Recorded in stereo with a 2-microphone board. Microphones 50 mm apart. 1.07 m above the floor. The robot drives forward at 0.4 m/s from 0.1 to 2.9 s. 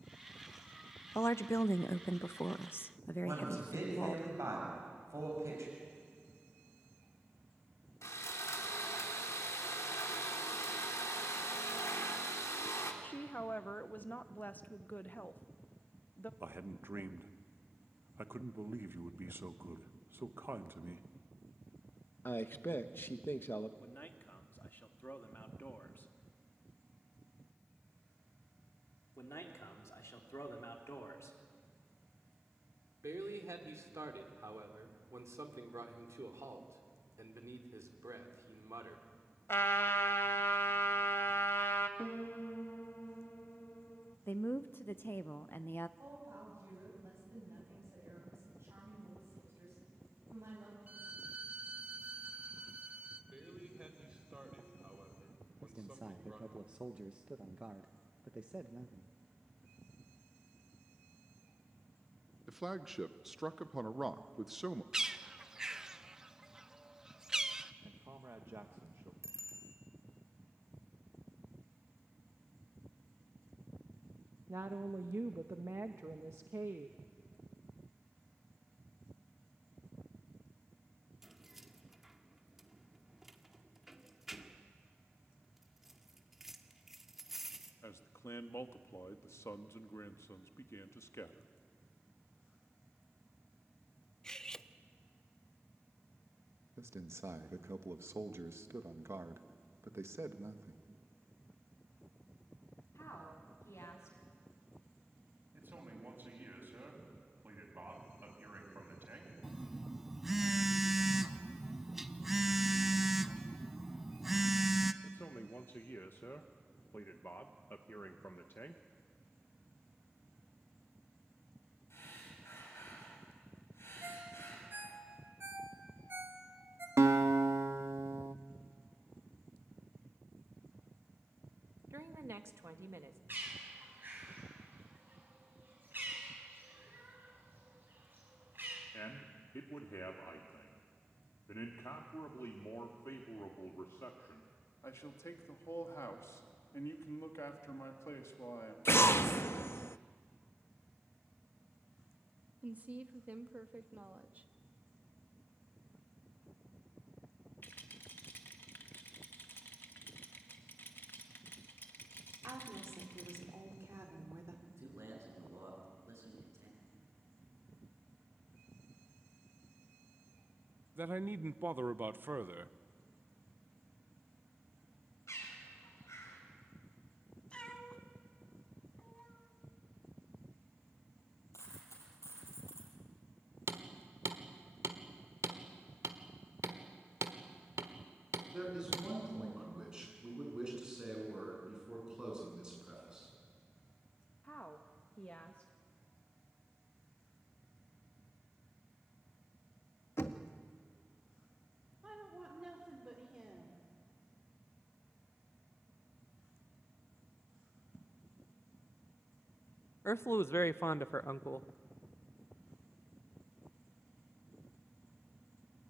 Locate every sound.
1.1 s a woman speaking: 60° left (ahead or behind), 0.6 m; by 4.2 s 45° left (ahead or behind), 0.7 m
3.2 s a man speaking: 80° right, 7 m
8.0 s sawing: 80° left, 3 m
13.0 s a woman speaking: 35° left (ahead or behind), 0.8 m
16.4 s a man speaking: 50° right (ahead or behind), 1.2 m
22.2 s a man speaking: 50° left (ahead or behind), 1.2 m
23.8 s a man speaking: 45° left (ahead or behind), 1.9 m
29.2 s a man speaking: 80° left, 3 m
33.0 s a man speaking: 80° right, 3 m
39.5 s a trumpet: 60° left (ahead or behind), 1.6 m
42.0 s a piano: 40° left (ahead or behind), 0.6 m
44.3 s a woman speaking: 50° left (ahead or behind), 0.6 m
46.0 s a woman speaking: 65° right (ahead or behind), 8 m
50.9 s a violin: 35° right (ahead or behind), 1.4 m
53.3 s a man speaking: 20° right (ahead or behind), 5 m
55.6 s a man speaking: 25° right (ahead or behind), 0.8 m
62.5 s a man speaking: 5° right (ahead or behind), 0.7 m
64.9 s a bird: 10° right (ahead or behind), 0.7 m
67.8 s a man speaking: 60° right (ahead or behind), 1.1 m
69.2 s a bicycle bell: 90° right, 3.5 m
74.5 s a woman speaking: 65° right (ahead or behind), 0.9 m
81.2 s keys jangling: 5° right (ahead or behind), 1.6 m
87.8 s a man speaking: 70° left (ahead or behind), 1.3 m
94.2 s cutlery clinking: 15° left (ahead or behind), 0.7 m
96.8 s a man speaking: 65° right (ahead or behind), 1.5 m
103.0 s a woman speaking: 70° left (ahead or behind), 6.5 m
105.5 s a man speaking: 45° right (ahead or behind), 7 m
109.4 s a phone buzzing: 5° right (ahead or behind), 1.1 m
115.0 s a man speaking: 50° left (ahead or behind), 1.1 m
121.9 s breathing: 65° left (ahead or behind), 7 m
124.0 s a ringtone: 45° right (ahead or behind), 3.5 m
127.0 s a guitar: 70° right (ahead or behind), 1.1 m
131.9 s a woman speaking: 65° right (ahead or behind), 1.4 m
133.3 s a bird: 45° right (ahead or behind), 6.5 m
138.9 s a man speaking: 80° left, 2 m
144.8 s a man speaking: 70° left (ahead or behind), 2.5 m
148.8 s an explosion: 55° left (ahead or behind), 0.6 m
152.6 s a woman speaking: 30° right (ahead or behind), 1.2 m
157.6 s a rattle: 50° left (ahead or behind), 1.9 m
162.4 s a woman speaking: 70° right (ahead or behind), 3 m
164.7 s a man speaking: 70° right (ahead or behind), 10 m
170.9 s a man speaking: 45° right (ahead or behind), 0.7 m
175.3 s a bird: 80° left, 6 m
177.5 s a cat meowing: 25° left (ahead or behind), 2 m
181.5 s a dropped coin: 80° left, 7.5 m
183.7 s hammering: 75° right (ahead or behind), 1.7 m
188.5 s a man speaking: 15° right (ahead or behind), 9 m
194.4 s a woman speaking: 35° left (ahead or behind), 1.3 m
200.2 s knocking: 60° left (ahead or behind), 1.4 m
202.0 s a woman speaking: 20° right (ahead or behind), 3 m
207.9 s footsteps: 65° left (ahead or behind), 2.5 m; by 210.8 s 75° left (ahead or behind), 4.5 m
210.1 s a man speaking: 60° left (ahead or behind), 0.5 m